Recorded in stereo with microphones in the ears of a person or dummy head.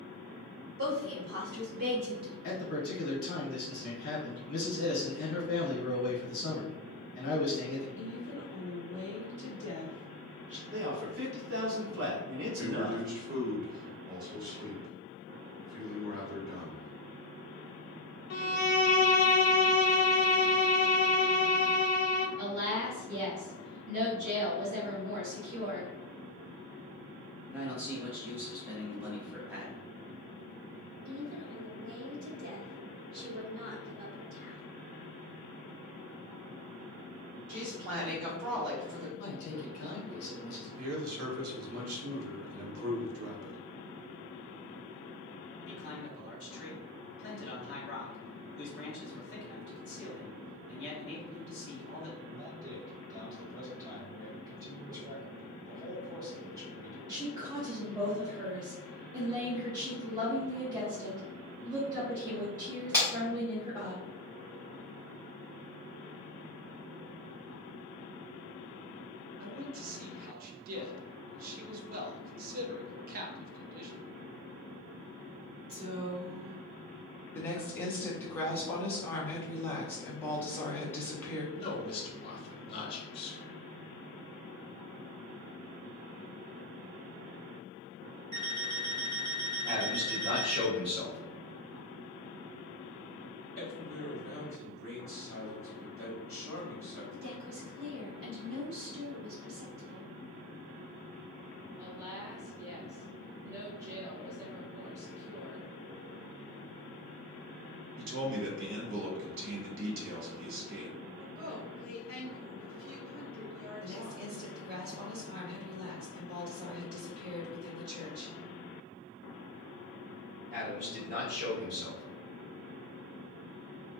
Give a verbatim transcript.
Both the impostors begged him to. At the particular time this incident happened, Missus Edison and her family were away for the summer, and I was staying at the... Even on the way to death. They offer fifty thousand flat, and it's enough. They reduced food, also sleep. Feeling rather done. Alas, yes. No jail was ever more secure. I don't see much use of spending the money for a patent. Even on the way to death, she would not give up her town. She's planning a frolic for the... I take it kindly, said Missus Here the surface was much smoother and improved rapidly. He climbed up a large tree, planted on high rock, whose branches were thick enough to conceal him, and yet enabled him to see all that... From that date, down to the present time, we have a continuous record, the whole course of which we did. She caught it in both of hers, and laying her cheek lovingly against it, looked up at him with tears trembling in her eyes. I went to see how she did. She was well, considering her captive condition. So, the next instant, the grasp on his arm had relaxed, and Balthazar had disappeared. No, Mister Martha, not you, sir. Adams did not show himself. Everywhere around him reigned silence with that charming silence. The deck was clear, and no stir was perceptible. Alas, yes. No jail was ever more secure. He told me that the envelope contained the details of the escape. Oh, they anchored a few hundred yards. The next instant, the grasp on his arm had relaxed, and Balthazar had disappeared within the church. Adams did not show himself.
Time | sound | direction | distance
0.8 | a woman speaking | 70° right (ahead or behind) | 1.1 m
2.4 | a man speaking | 50° left (ahead or behind) | 1.1 m
8.0 | a woman speaking | 25° right (ahead or behind) | 1.5 m
10.7 | a man speaking | 65° right (ahead or behind) | 1.0 m
12.6 | a man speaking | 40° right (ahead or behind) | 1.6 m
18.3 | a violin | 40° left (ahead or behind) | 0.6 m
22.4 | a woman speaking | 75° right (ahead or behind) | 1.5 m
27.5 | a man speaking | 10° right (ahead or behind) | 0.6 m
31.1 | a woman speaking | 70° right (ahead or behind) | 1.2 m
37.5 | a woman speaking | 55° right (ahead or behind) | 1.2 m
39.2 | a man speaking | 65° left (ahead or behind) | 0.8 m
40.8 | a man speaking | 85° right | 0.8 m
45.7 | a man speaking | 50° left (ahead or behind) | 1.0 m
52.3 | a man speaking | 20° right (ahead or behind) | 0.9 m
57.1 | a woman speaking | 20° right (ahead or behind) | 0.8 m
62.9 | breaking glass | 20° right (ahead or behind) | 0.9 m
69.4 | a man speaking | 50° right (ahead or behind) | 0.6 m
75.7 | a woman speaking | 40° right (ahead or behind) | 1.3 m
77.3 | a woman speaking | 15° left (ahead or behind) | 0.6 m
81.5 | a man speaking | 25° left (ahead or behind) | 0.8 m
88.3 | an alarm clock | 35° right (ahead or behind) | 1.4 m
89.7 | a man speaking | 30° right (ahead or behind) | 1.6 m
93.6 | a man speaking | 45° right (ahead or behind) | 1.5 m
97.1 | a woman speaking | 65° right (ahead or behind) | 1.2 m
101.8 | a woman speaking | 15° right (ahead or behind) | 0.8 m
108.0 | a man speaking | 70° right (ahead or behind) | 1.0 m
111.2 | a woman speaking | 45° right (ahead or behind) | 1.4 m
113.8 | a woman speaking | 50° right (ahead or behind) | 1.3 m
120.5 | a man speaking | 55° right (ahead or behind) | 1.4 m